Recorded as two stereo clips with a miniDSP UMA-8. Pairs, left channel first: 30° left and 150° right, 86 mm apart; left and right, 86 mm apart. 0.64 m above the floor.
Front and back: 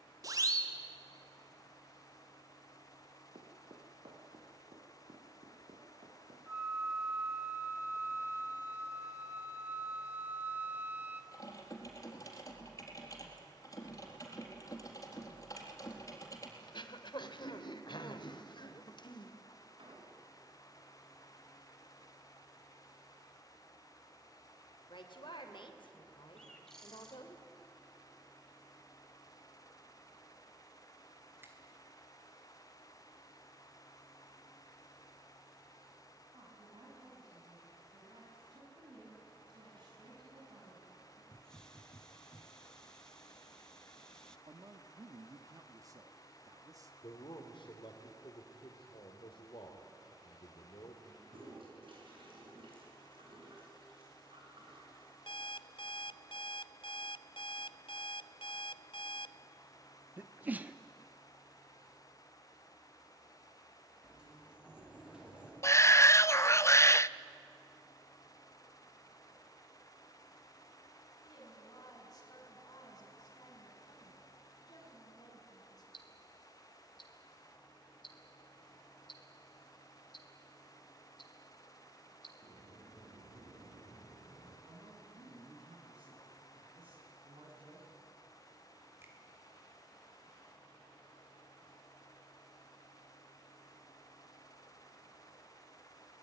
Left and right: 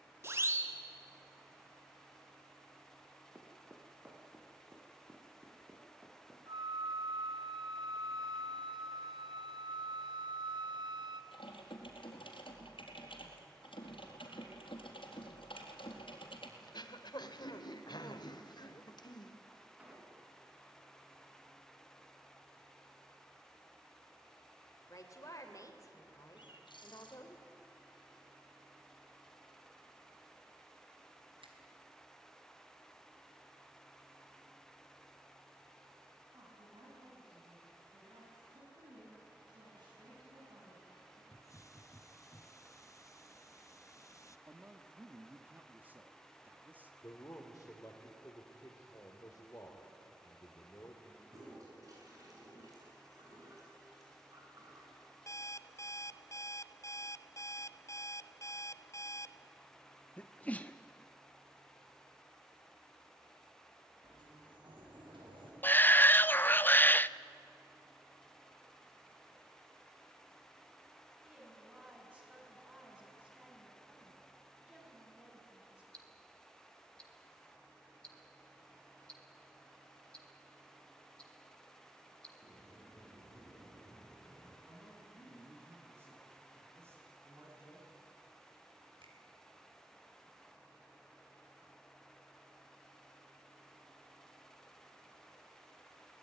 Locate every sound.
0.2 s a siren: 135° right, 2 m
3.4 s footsteps: 160° right, 4 m; by 6.4 s 165° right, 5.5 m
6.5 s a flute: 85° right, 1.7 m
11.3 s typing on a keyboard: 80° left, 4 m
16.6 s throat clearing: 55° left, 1.6 m
19.8 s an explosion: 165° right, 4 m
24.9 s a woman speaking: 45° left, 3 m
26.4 s a bird: 115° left, 2.5 m
31.4 s a finger snap: 90° right, 3 m
36.3 s a woman speaking: 120° right, 6.5 m
41.3 s a hiss: 105° left, 0.8 m
44.5 s a man speaking: 150° right, 1.3 m
47.0 s a man speaking: 35° left, 2.5 m
51.2 s a toilet flushing: 135° right, 7.5 m
55.3 s an alarm clock: 35° left, 0.7 m
60.2 s a sneeze: 150° left, 0.6 m
64.0 s a sliding door: 70° right, 5 m
65.6 s a shout: 40° left, 0.6 m
71.2 s a woman speaking: 15° right, 6 m
75.9 s ticking: 10° left, 2 m
82.4 s a sliding door: 150° right, 6.5 m
84.7 s a man speaking: 150° right, 6.5 m
89.0 s a finger snap: 90° right, 3.5 m